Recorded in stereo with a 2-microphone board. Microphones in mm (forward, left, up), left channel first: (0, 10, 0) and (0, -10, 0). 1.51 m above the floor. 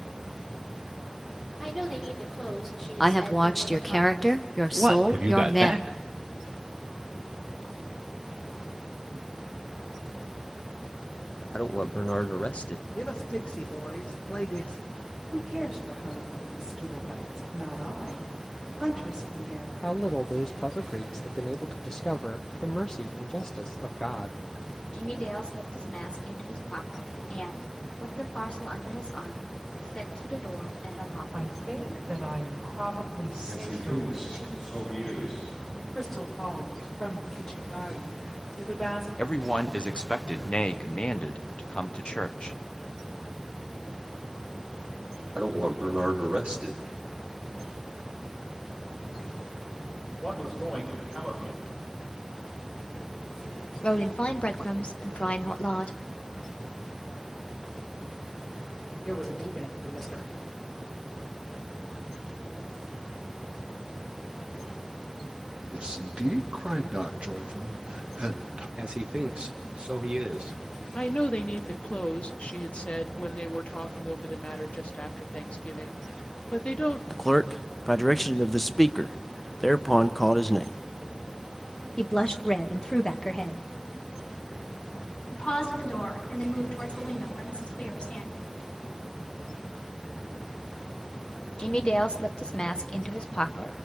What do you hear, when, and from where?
1.6 s a woman speaking: 15° right (ahead or behind), 4 m; by 4.0 s 10° left (ahead or behind), 5 m
3.0 s a woman speaking: 5° left (ahead or behind), 1.0 m
4.8 s a man speaking: 60° right (ahead or behind), 0.7 m
11.5 s a man speaking: 65° left (ahead or behind), 0.7 m
12.9 s a man speaking: 65° left (ahead or behind), 1.4 m
15.3 s a woman speaking: 25° right (ahead or behind), 10 m
19.8 s a man speaking: 35° left (ahead or behind), 0.6 m
24.9 s a woman speaking: 55° left (ahead or behind), 2.5 m
31.3 s a woman speaking: 60° right (ahead or behind), 9.5 m
33.5 s a man speaking: 25° right (ahead or behind), 8 m
35.9 s a woman speaking: 15° left (ahead or behind), 5.5 m
39.2 s a man speaking: 50° left (ahead or behind), 0.8 m
45.4 s a man speaking: 70° right (ahead or behind), 2.5 m
50.2 s a man speaking: centre (ahead or behind), 5 m
53.8 s a woman speaking: 70° left (ahead or behind), 1.0 m
59.0 s a man speaking: 10° left (ahead or behind), 4.5 m
65.7 s a man speaking: 65° right (ahead or behind), 1.8 m
68.8 s a man speaking: 65° right (ahead or behind), 0.9 m
71.0 s a woman speaking: 75° left (ahead or behind), 1.0 m
77.1 s a man speaking: 10° left (ahead or behind), 0.7 m
82.0 s a woman speaking: 40° left (ahead or behind), 1.1 m
85.3 s a woman speaking: 65° left (ahead or behind), 5 m
91.6 s a woman speaking: 55° left (ahead or behind), 1.0 m